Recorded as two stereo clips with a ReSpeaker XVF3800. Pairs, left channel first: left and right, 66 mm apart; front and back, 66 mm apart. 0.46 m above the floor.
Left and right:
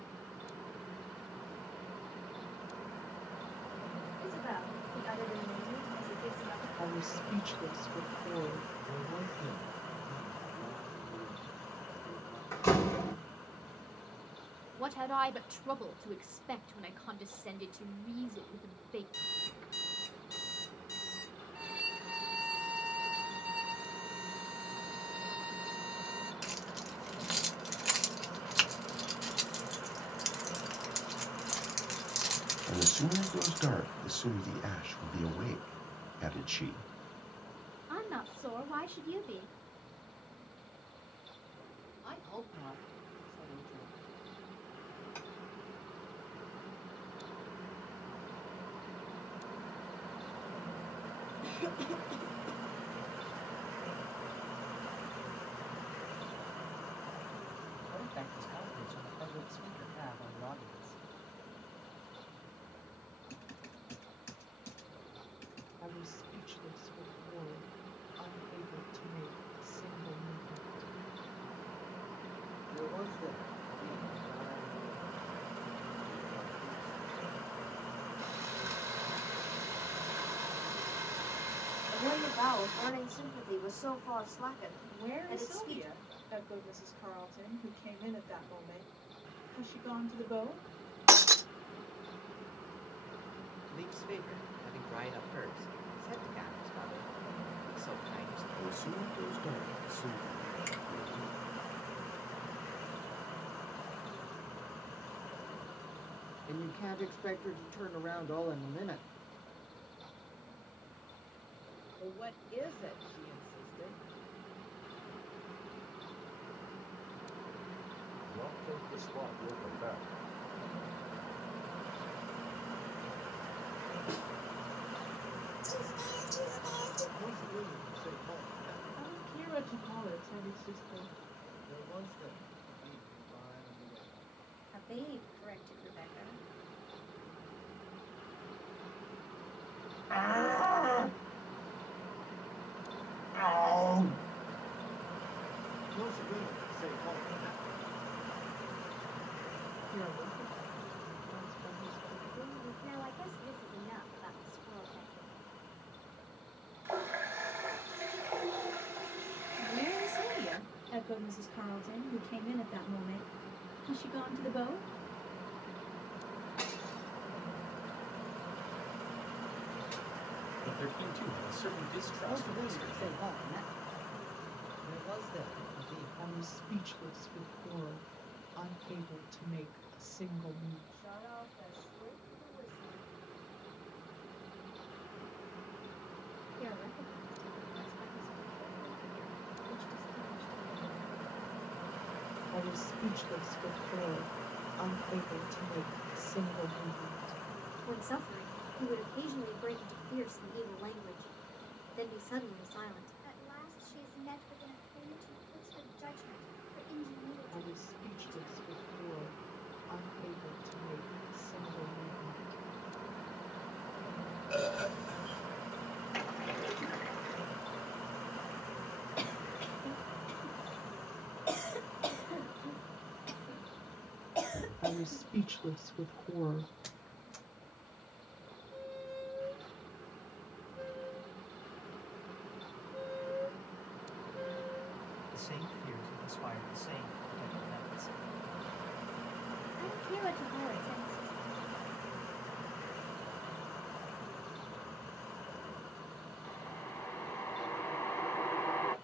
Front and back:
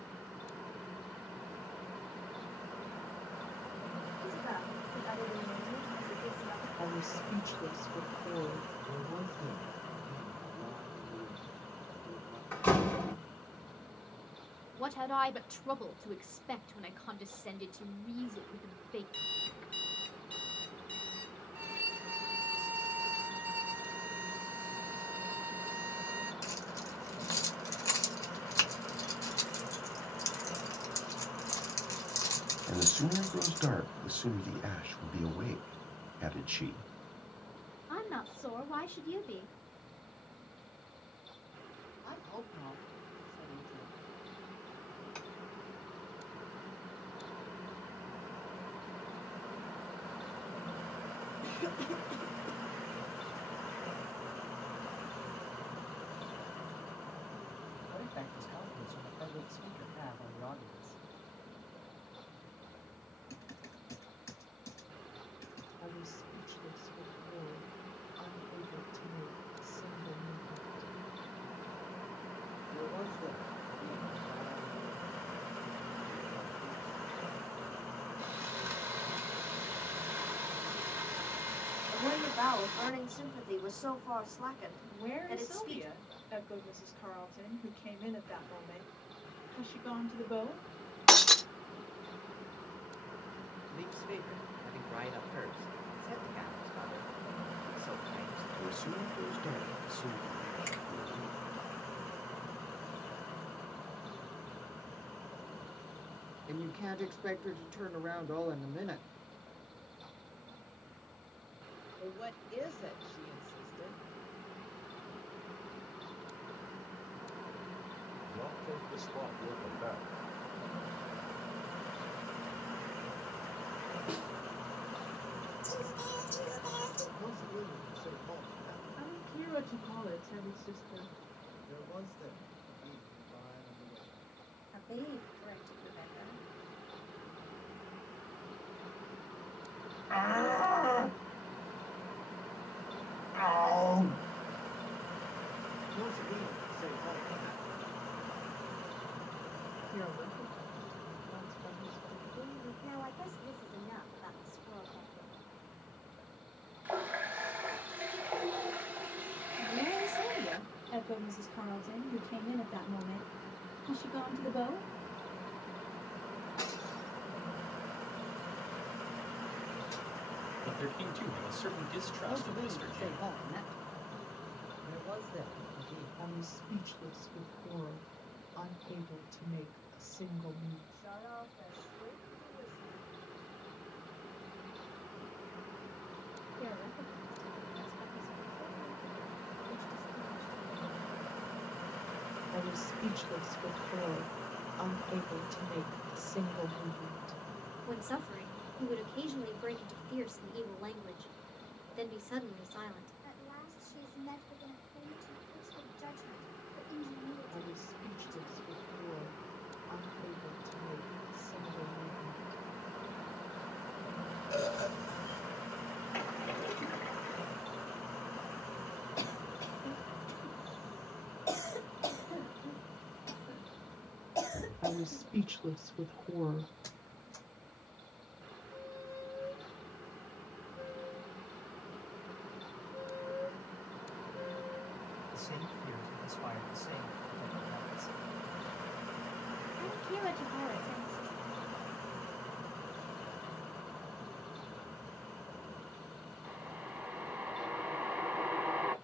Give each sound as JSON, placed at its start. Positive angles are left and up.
{"t": 4.2, "sound": "a woman speaking", "azimuth_deg": 25, "distance_m": 2.0}
{"t": 6.8, "sound": "a woman speaking", "azimuth_deg": -10, "distance_m": 1.7}
{"t": 8.8, "sound": "a man speaking", "azimuth_deg": 145, "distance_m": 1.1}
{"t": 12.5, "sound": "a door slam", "azimuth_deg": 55, "distance_m": 1.5}
{"t": 14.8, "sound": "a woman speaking", "azimuth_deg": -45, "distance_m": 0.7}
{"t": 19.1, "sound": "an alarm clock", "azimuth_deg": 65, "distance_m": 1.0}
{"t": 21.6, "sound": "a violin", "azimuth_deg": -145, "distance_m": 0.7}
{"t": 26.4, "sound": "keys jangling", "azimuth_deg": -5, "distance_m": 1.2}
{"t": 32.7, "sound": "a man speaking", "azimuth_deg": -155, "distance_m": 1.2}
{"t": 37.9, "sound": "a woman speaking", "azimuth_deg": -40, "distance_m": 1.0}
{"t": 42.0, "sound": "a woman speaking", "azimuth_deg": 15, "distance_m": 2.5}
{"t": 45.1, "sound": "tapping", "azimuth_deg": 65, "distance_m": 1.5}
{"t": 51.4, "sound": "a cough", "azimuth_deg": -35, "distance_m": 1.3}
{"t": 57.9, "sound": "a man speaking", "azimuth_deg": 15, "distance_m": 2.5}
{"t": 63.3, "sound": "typing on a keyboard", "azimuth_deg": 35, "distance_m": 2.5}
{"t": 65.8, "sound": "a woman speaking", "azimuth_deg": -10, "distance_m": 1.7}
{"t": 72.7, "sound": "a man speaking", "azimuth_deg": -20, "distance_m": 1.7}
{"t": 78.2, "sound": "sawing", "azimuth_deg": -125, "distance_m": 0.7}
{"t": 81.9, "sound": "a woman speaking", "azimuth_deg": 75, "distance_m": 1.8}
{"t": 84.8, "sound": "a woman speaking", "azimuth_deg": -60, "distance_m": 1.2}
{"t": 91.1, "sound": "breaking glass", "azimuth_deg": -80, "distance_m": 0.6}
{"t": 93.7, "sound": "a man speaking", "azimuth_deg": -145, "distance_m": 0.9}
{"t": 98.5, "sound": "a man speaking", "azimuth_deg": 65, "distance_m": 0.9}
{"t": 100.7, "sound": "a finger snap", "azimuth_deg": 45, "distance_m": 2.5}
{"t": 106.5, "sound": "a woman speaking", "azimuth_deg": 120, "distance_m": 0.9}
{"t": 112.0, "sound": "a woman speaking", "azimuth_deg": 70, "distance_m": 0.7}
{"t": 118.2, "sound": "a man speaking", "azimuth_deg": -100, "distance_m": 1.1}
{"t": 124.1, "sound": "a snare drum", "azimuth_deg": -120, "distance_m": 1.3}
{"t": 125.6, "sound": "singing", "azimuth_deg": 55, "distance_m": 1.6}
{"t": 127.2, "sound": "a man speaking", "azimuth_deg": 10, "distance_m": 1.4}
{"t": 129.0, "sound": "a woman speaking", "azimuth_deg": 25, "distance_m": 1.8}
{"t": 131.7, "sound": "a man speaking", "azimuth_deg": 35, "distance_m": 1.4}
{"t": 134.7, "sound": "a woman speaking", "azimuth_deg": 20, "distance_m": 2.5}
{"t": 140.1, "sound": "a shout", "azimuth_deg": 45, "distance_m": 1.5}
{"t": 145.9, "sound": "a man speaking", "azimuth_deg": 40, "distance_m": 1.6}
{"t": 149.9, "sound": "a woman speaking", "azimuth_deg": 25, "distance_m": 1.7}
{"t": 152.8, "sound": "a woman speaking", "azimuth_deg": -25, "distance_m": 1.7}
{"t": 156.8, "sound": "a running tap", "azimuth_deg": -125, "distance_m": 0.5}
{"t": 159.6, "sound": "a woman speaking", "azimuth_deg": 25, "distance_m": 1.6}
{"t": 166.6, "sound": "breaking glass", "azimuth_deg": 20, "distance_m": 2.0}
{"t": 170.7, "sound": "a man speaking", "azimuth_deg": 85, "distance_m": 1.4}
{"t": 172.3, "sound": "a man speaking", "azimuth_deg": -60, "distance_m": 0.8}
{"t": 174.9, "sound": "a man speaking", "azimuth_deg": -170, "distance_m": 0.9}
{"t": 176.2, "sound": "a woman speaking", "azimuth_deg": 5, "distance_m": 1.7}
{"t": 180.9, "sound": "a woman speaking", "azimuth_deg": 30, "distance_m": 3.0}
{"t": 186.6, "sound": "a woman speaking", "azimuth_deg": 20, "distance_m": 1.9}
{"t": 192.5, "sound": "a woman speaking", "azimuth_deg": 100, "distance_m": 1.3}
{"t": 197.9, "sound": "a woman speaking", "azimuth_deg": 110, "distance_m": 1.2}
{"t": 203.2, "sound": "a woman speaking", "azimuth_deg": 25, "distance_m": 2.5}
{"t": 207.5, "sound": "a woman speaking", "azimuth_deg": 45, "distance_m": 1.9}
{"t": 214.5, "sound": "a bird", "azimuth_deg": -10, "distance_m": 2.5}
{"t": 216.1, "sound": "a splash", "azimuth_deg": 5, "distance_m": 1.6}
{"t": 219.2, "sound": "a cough", "azimuth_deg": 25, "distance_m": 3.0}
{"t": 224.8, "sound": "a woman speaking", "azimuth_deg": 120, "distance_m": 0.9}
{"t": 226.8, "sound": "a squeak", "azimuth_deg": -5, "distance_m": 1.2}
{"t": 228.7, "sound": "a squeak", "azimuth_deg": 0, "distance_m": 1.6}
{"t": 235.3, "sound": "a man speaking", "azimuth_deg": 30, "distance_m": 3.0}
{"t": 239.8, "sound": "a woman speaking", "azimuth_deg": 60, "distance_m": 0.8}
{"t": 246.4, "sound": "a whoosh", "azimuth_deg": 120, "distance_m": 1.8}